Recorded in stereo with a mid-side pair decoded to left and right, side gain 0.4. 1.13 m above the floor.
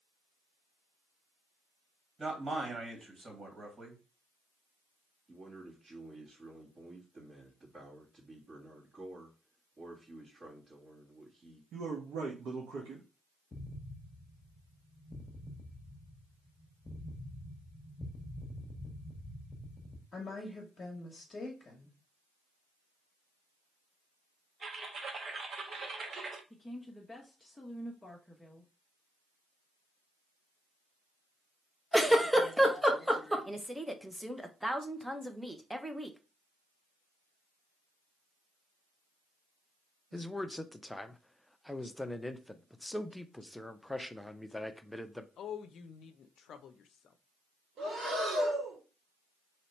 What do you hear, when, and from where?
2.2 s a man speaking: 30° right, 2.5 m
5.3 s a man speaking: 35° right, 1.9 m
11.7 s a man speaking: 70° right, 1.1 m
13.5 s an explosion: 40° left, 1.1 m
20.1 s a woman speaking: 45° left, 1.2 m
24.6 s typing on a keyboard: 45° right, 0.9 m
26.5 s a woman speaking: 10° left, 1.0 m
31.9 s a giggle: 5° right, 1.1 m
33.5 s a woman speaking: 10° right, 0.9 m
40.1 s a man speaking: 15° left, 0.6 m
45.4 s a woman speaking: 65° left, 0.5 m
47.8 s breathing: 60° right, 2 m